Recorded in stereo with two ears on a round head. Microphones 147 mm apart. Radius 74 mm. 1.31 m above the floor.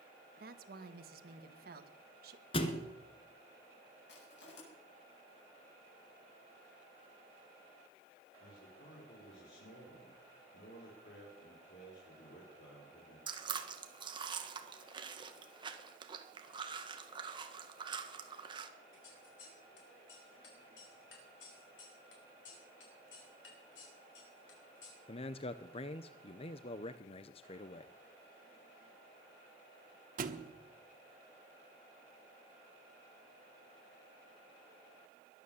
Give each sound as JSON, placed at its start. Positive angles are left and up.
{"t": 0.4, "sound": "a woman speaking", "side_deg": -65, "distance_m": 1.4}
{"t": 2.5, "sound": "a thud", "side_deg": 35, "distance_m": 1.8}
{"t": 4.1, "sound": "crushing", "side_deg": 80, "distance_m": 8.0}
{"t": 8.4, "sound": "a man speaking", "side_deg": 80, "distance_m": 4.5}
{"t": 13.3, "sound": "chewing", "side_deg": -30, "distance_m": 1.4}
{"t": 18.9, "sound": "scissors", "side_deg": 85, "distance_m": 5.5}
{"t": 25.1, "sound": "a man speaking", "side_deg": 35, "distance_m": 0.6}
{"t": 30.2, "sound": "a thud", "side_deg": -55, "distance_m": 1.2}